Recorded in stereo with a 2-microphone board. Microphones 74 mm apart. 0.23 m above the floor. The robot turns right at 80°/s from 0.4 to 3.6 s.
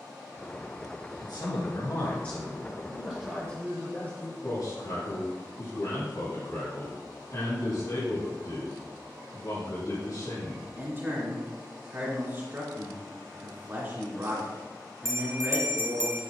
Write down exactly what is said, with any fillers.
Some of them are mine, so let's try to use it just in case. Crackle, whose grandfather crackled, and as they both did, Wonka did the same. In turn, Cardinal struck him with a flashing rock, and then Red Bull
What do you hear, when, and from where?
1.2 s a man speaking: 80° left, 2.5 m; by 2.8 s 155° right, 2.5 m
2.9 s a man speaking: 15° right, 1.0 m; by 4.3 s 40° left, 1.0 m
4.4 s a man speaking: 60° left (ahead or behind), 3 m
10.8 s a man speaking: 35° right (ahead or behind), 2 m
15.1 s a bell: 35° right (ahead or behind), 0.6 m